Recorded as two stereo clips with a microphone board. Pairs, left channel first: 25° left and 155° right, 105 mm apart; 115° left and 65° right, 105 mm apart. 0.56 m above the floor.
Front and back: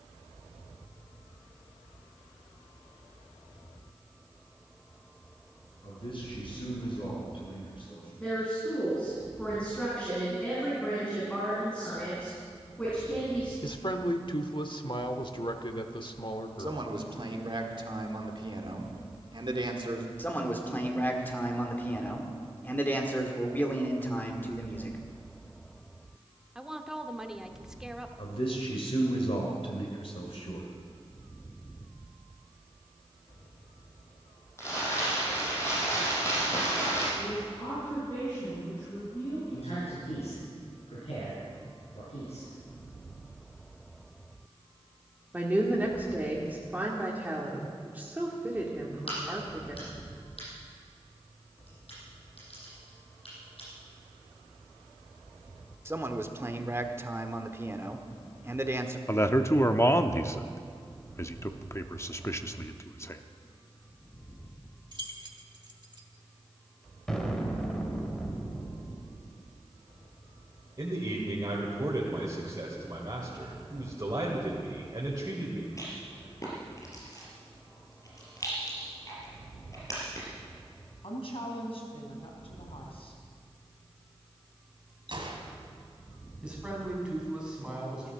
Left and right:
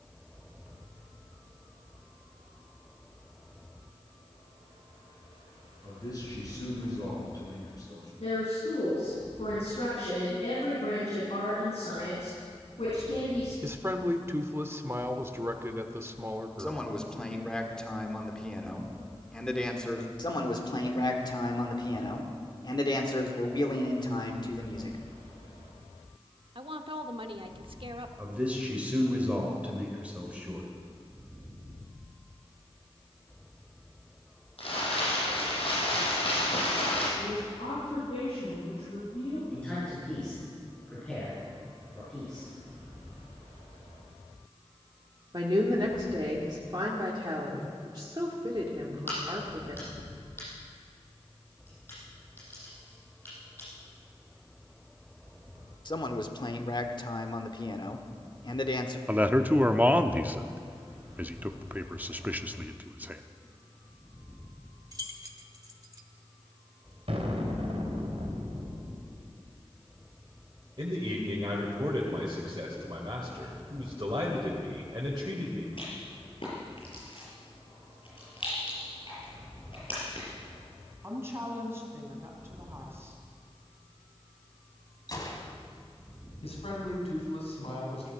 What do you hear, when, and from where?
5.8 s a man speaking: 60° left, 8 m
8.2 s a woman speaking: 100° left, 4.5 m
13.6 s a man speaking: 5° right, 1.2 m
16.6 s a man speaking: 170° right, 1.7 m
20.2 s a man speaking: 90° left, 1.9 m
26.6 s a woman speaking: 75° right, 1.1 m
28.2 s a man speaking: 10° left, 2 m
34.6 s crumpling: 85° left, 5 m
37.2 s a woman speaking: 90° left, 8 m
39.5 s a man speaking: 30° left, 7 m
45.3 s a woman speaking: 95° right, 1.7 m
49.1 s a crack: 45° left, 7 m
55.9 s a man speaking: 140° left, 1.1 m
59.1 s a man speaking: 10° right, 0.7 m
64.9 s keys jangling: 120° right, 1.3 m
67.1 s an explosion: 60° right, 3 m
70.8 s a man speaking: 115° right, 2 m
75.8 s a rattle: 80° left, 5.5 m
81.0 s a woman speaking: 5° right, 3.5 m
85.1 s a gunshot: 165° left, 2 m
86.4 s a man speaking: 120° left, 5.5 m